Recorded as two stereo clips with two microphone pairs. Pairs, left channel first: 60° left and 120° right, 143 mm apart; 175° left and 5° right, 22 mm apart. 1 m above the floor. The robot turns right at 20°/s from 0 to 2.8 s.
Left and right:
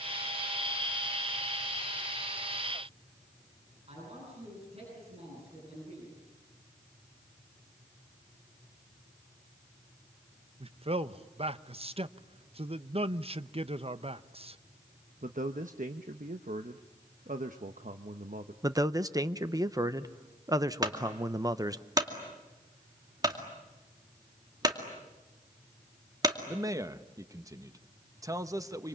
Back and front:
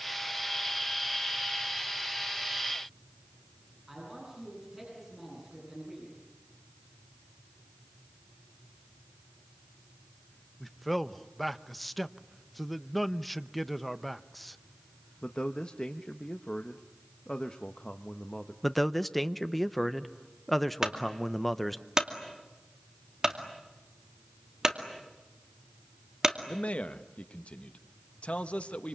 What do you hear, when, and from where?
3.9 s a man speaking: 75° right, 9.5 m
10.6 s a man speaking: 85° right, 0.7 m
15.2 s a man speaking: 130° right, 0.9 m
18.6 s a man speaking: 85° right, 0.7 m
20.8 s a clunk: 60° right, 2.5 m
26.5 s a man speaking: 175° left, 1.1 m